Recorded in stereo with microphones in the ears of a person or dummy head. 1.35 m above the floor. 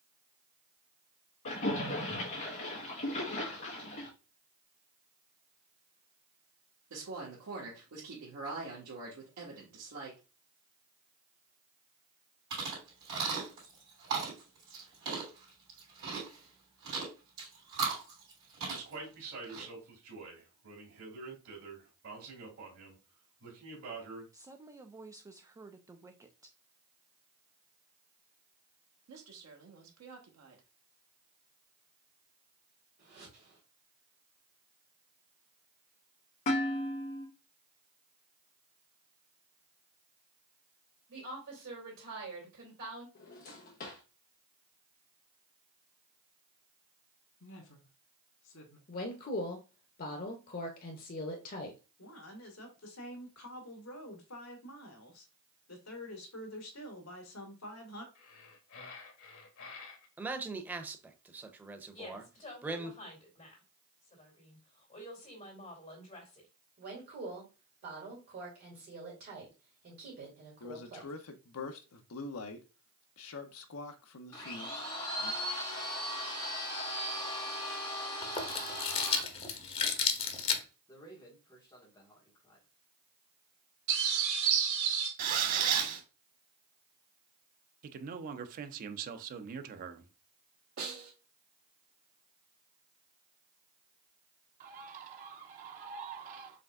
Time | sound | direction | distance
1.4 | a splash | 40° left (ahead or behind) | 1.2 m
6.9 | a woman speaking | 80° right | 1.6 m
12.5 | chewing | 60° right (ahead or behind) | 3 m
18.7 | a man speaking | 70° right (ahead or behind) | 2.5 m
24.3 | a woman speaking | 10° right (ahead or behind) | 0.6 m
29.1 | a woman speaking | 80° right | 1.4 m
33.0 | a whoosh | 45° right (ahead or behind) | 1.7 m
36.5 | dishes clattering | 40° left (ahead or behind) | 1.6 m
41.1 | a woman speaking | 65° right (ahead or behind) | 3 m
43.1 | a drawer | 40° left (ahead or behind) | 0.6 m
47.4 | a woman speaking | 65° left (ahead or behind) | 1.3 m
48.9 | a woman speaking | 45° left (ahead or behind) | 0.7 m
52.0 | a woman speaking | 80° left | 1.7 m
58.1 | breathing | 70° left (ahead or behind) | 1.0 m
60.2 | a man speaking | 10° right (ahead or behind) | 0.7 m
61.9 | a woman speaking | 35° left (ahead or behind) | 2.5 m
66.8 | a woman speaking | 45° right (ahead or behind) | 2.5 m
70.6 | a man speaking | 75° left (ahead or behind) | 0.6 m
74.3 | a blender | 20° left (ahead or behind) | 1.8 m
78.2 | chewing | 30° left (ahead or behind) | 0.7 m
80.9 | a man speaking | 20° left (ahead or behind) | 1.7 m
83.9 | a bird | 80° right | 2.5 m
85.2 | a zipper | 45° right (ahead or behind) | 1.2 m
87.8 | a man speaking | 45° right (ahead or behind) | 0.5 m
90.8 | a snare drum | 75° right (ahead or behind) | 2.5 m
94.6 | a bird | 40° right (ahead or behind) | 0.7 m